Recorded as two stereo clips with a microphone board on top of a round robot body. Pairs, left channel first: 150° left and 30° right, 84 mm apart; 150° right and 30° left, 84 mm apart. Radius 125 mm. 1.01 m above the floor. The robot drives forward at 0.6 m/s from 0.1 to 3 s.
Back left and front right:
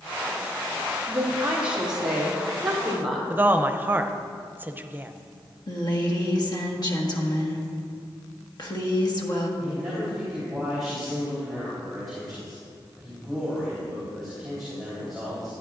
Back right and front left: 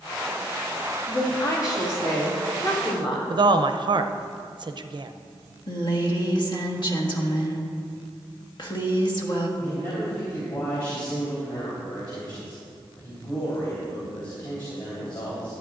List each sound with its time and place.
1.1 s a woman speaking: 95° right, 2.0 m; by 3.2 s 125° right, 2.5 m
3.3 s a woman speaking: 35° left, 0.6 m
5.7 s a woman speaking: 175° right, 1.5 m
9.6 s a man speaking: 115° right, 3.5 m